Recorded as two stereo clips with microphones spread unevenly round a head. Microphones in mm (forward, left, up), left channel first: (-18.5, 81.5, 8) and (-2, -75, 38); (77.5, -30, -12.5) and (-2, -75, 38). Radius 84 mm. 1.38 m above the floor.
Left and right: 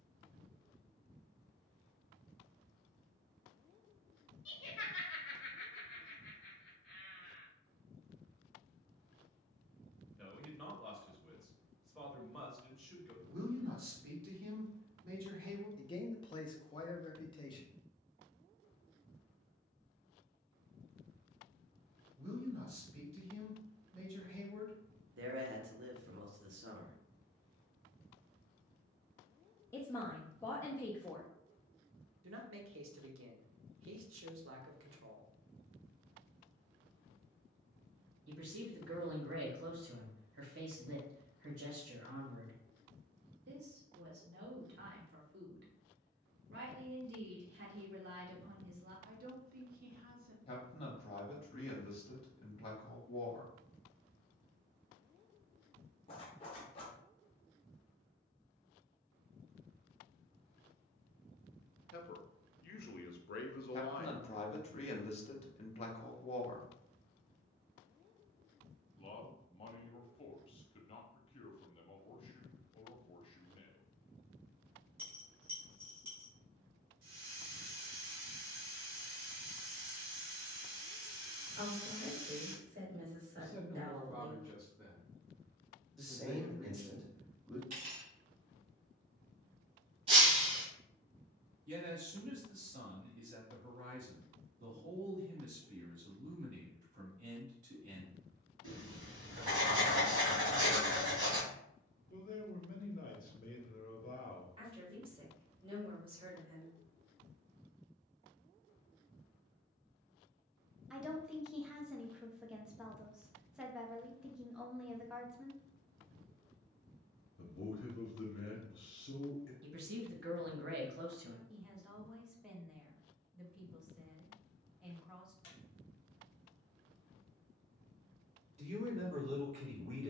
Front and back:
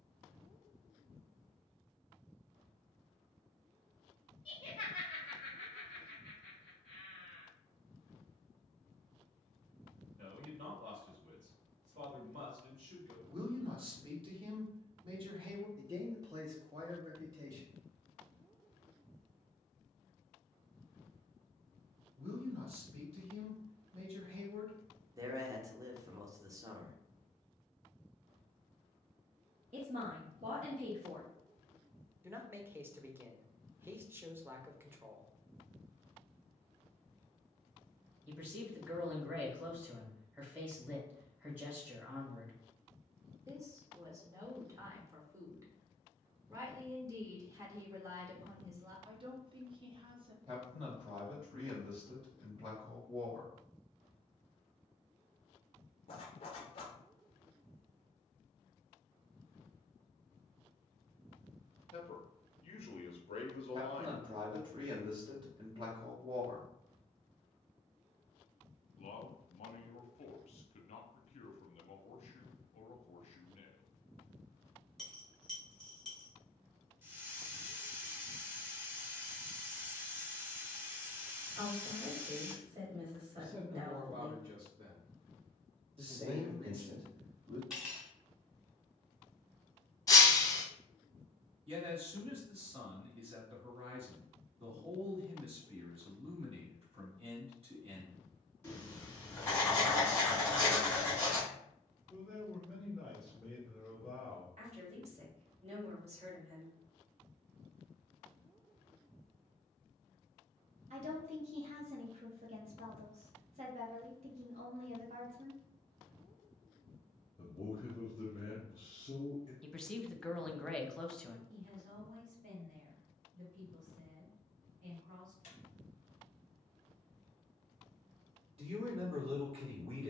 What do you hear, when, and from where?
4.5 s laughter: 75° left, 0.8 m; by 7.5 s 165° right, 1.2 m
10.2 s a man speaking: 175° right, 1.2 m
13.3 s a man speaking: 120° right, 1.1 m
15.8 s a man speaking: 160° left, 0.5 m
22.2 s a man speaking: 135° right, 1.7 m
25.2 s a man speaking: 100° right, 0.8 m
29.7 s a woman speaking: 165° left, 0.5 m
32.2 s a man speaking: 80° right, 0.7 m
38.3 s a man speaking: 80° right, 1.1 m
43.5 s a woman speaking: 105° right, 1.1 m
49.0 s a woman speaking: 120° right, 0.6 m
50.5 s a man speaking: 150° left, 1.4 m
56.1 s a zipper: 70° left, 0.6 m
61.9 s a man speaking: 65° left, 0.5 m
63.7 s a man speaking: 145° left, 0.7 m
69.0 s a man speaking: 35° left, 0.6 m
75.0 s a dropped coin: 125° right, 1.0 m
77.0 s a hiss: 80° right, 1.0 m
81.5 s a woman speaking: 130° right, 1.4 m
83.4 s a man speaking: 155° right, 0.9 m
86.0 s a man speaking: 170° right, 0.9 m
87.7 s cutlery clinking: 90° right, 1.1 m
90.1 s breaking glass: 45° right, 0.8 m
91.7 s a man speaking: 125° right, 1.5 m
98.6 s writing: 70° right, 1.4 m
102.1 s a man speaking: 100° left, 0.8 m
104.6 s a woman speaking: 145° right, 1.5 m
110.9 s a woman speaking: 170° right, 0.7 m
117.4 s a man speaking: 95° left, 0.7 m
119.6 s a man speaking: 55° right, 0.7 m
121.5 s a woman speaking: 175° right, 0.8 m
125.4 s a squeak: 60° left, 0.9 m
128.6 s a man speaking: 135° right, 1.2 m